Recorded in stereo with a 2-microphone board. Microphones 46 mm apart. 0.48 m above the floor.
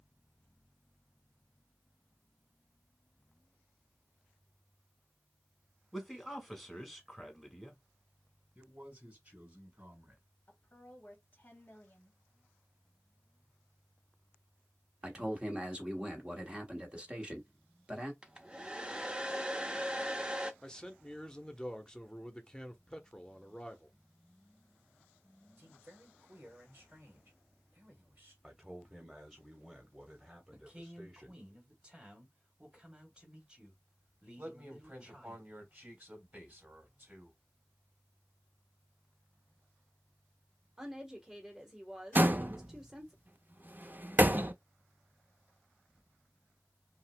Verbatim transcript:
With the officers, cried Lydia. It was his chosen comrade. A pearl worth ten million. I told him as we went what had happened at the station, but at... I sent Mears and the dogs over with a can of petrol on arrival. It seemed very queer and strange. Everything was... I told him as we went what had happened the at the station. The king and queen of the town will come out to meet you. Let me imprint child. upon your cheeks a baser or two. Uneducated as he was, he was too sensible.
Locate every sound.
5.9 s a man speaking: 5° left (ahead or behind), 1.6 m
8.6 s a man speaking: 40° right (ahead or behind), 3 m
10.5 s a woman speaking: 30° left (ahead or behind), 1.5 m
15.0 s a man speaking: 25° right (ahead or behind), 1.1 m
18.2 s a hair dryer: 25° right (ahead or behind), 0.6 m
20.6 s a man speaking: 10° left (ahead or behind), 0.8 m
25.6 s a man speaking: 50° right (ahead or behind), 2.5 m
28.4 s a man speaking: 15° right (ahead or behind), 1.1 m
30.5 s a man speaking: 15° right (ahead or behind), 1.3 m
34.4 s a man speaking: 45° right (ahead or behind), 3 m
40.8 s a woman speaking: 15° right (ahead or behind), 1.0 m
42.1 s a door slam: 45° right (ahead or behind), 0.5 m